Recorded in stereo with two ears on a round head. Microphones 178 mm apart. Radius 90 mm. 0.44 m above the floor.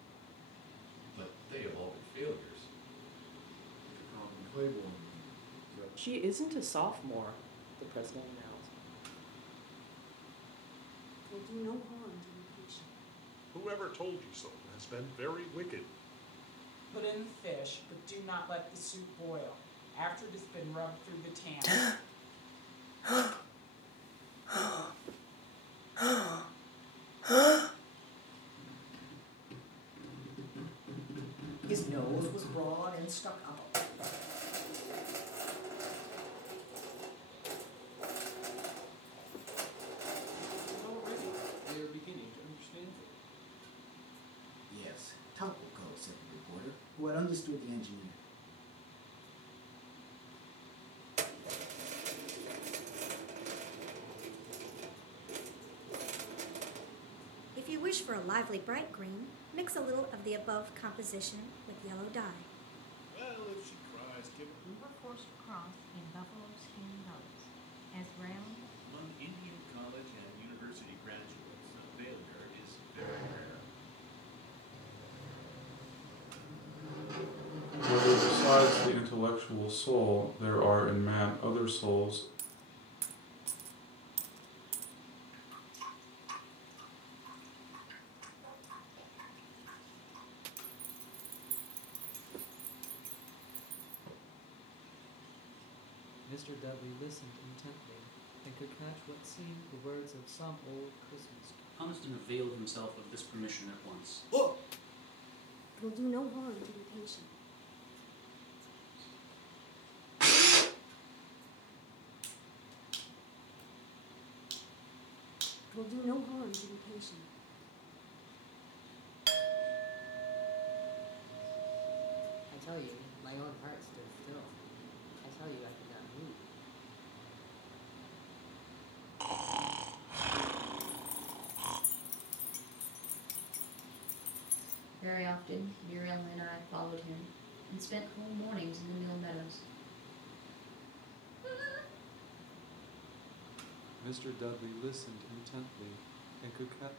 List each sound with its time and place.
1.1 s a man speaking: 35° right (ahead or behind), 6.5 m
3.9 s a man speaking: 30° right (ahead or behind), 5 m
6.0 s a woman speaking: 40° right (ahead or behind), 1.1 m
11.2 s a woman speaking: 20° left (ahead or behind), 1.8 m
13.5 s a man speaking: 5° left (ahead or behind), 1.5 m
16.9 s a woman speaking: 15° left (ahead or behind), 3 m
21.6 s a gasp: 20° left (ahead or behind), 0.9 m
28.6 s cutlery clinking: 40° left (ahead or behind), 3 m
31.7 s a man speaking: 40° left (ahead or behind), 2.5 m
33.7 s keys jangling: 15° right (ahead or behind), 1.8 m
40.7 s a man speaking: 25° left (ahead or behind), 3.5 m
44.7 s a man speaking: 25° right (ahead or behind), 3.5 m
51.2 s keys jangling: 35° right (ahead or behind), 0.8 m
57.6 s a woman speaking: 45° right (ahead or behind), 1.1 m
63.1 s a man speaking: 35° left (ahead or behind), 1.5 m
64.6 s a woman speaking: 5° left (ahead or behind), 1.6 m
68.8 s a man speaking: 50° right (ahead or behind), 2.5 m
73.0 s a sliding door: 20° right (ahead or behind), 4 m
77.9 s a man speaking: 35° left (ahead or behind), 2.5 m
82.4 s a dropped coin: 30° right (ahead or behind), 0.8 m
85.3 s a running tap: 25° right (ahead or behind), 6 m
90.6 s keys jangling: 45° right (ahead or behind), 1.0 m
94.1 s a thud: 30° right (ahead or behind), 6.5 m
96.3 s a man speaking: 35° left (ahead or behind), 1.5 m
101.8 s a man speaking: 30° right (ahead or behind), 4 m
104.3 s a shout: 40° left (ahead or behind), 1.1 m
105.8 s a woman speaking: 20° left (ahead or behind), 1.1 m
110.2 s a drill: 60° right (ahead or behind), 3.5 m
112.2 s a finger snap: 70° right (ahead or behind), 3.5 m
115.7 s a woman speaking: 15° left (ahead or behind), 0.8 m
119.3 s a clink: 55° right (ahead or behind), 1.0 m
122.5 s a man speaking: 20° left (ahead or behind), 1.4 m
129.2 s snoring: 10° right (ahead or behind), 0.5 m
130.8 s keys jangling: 55° left (ahead or behind), 0.9 m
135.0 s a woman speaking: 35° right (ahead or behind), 5.5 m
141.4 s singing: 20° right (ahead or behind), 4 m
144.0 s a man speaking: 20° right (ahead or behind), 1.1 m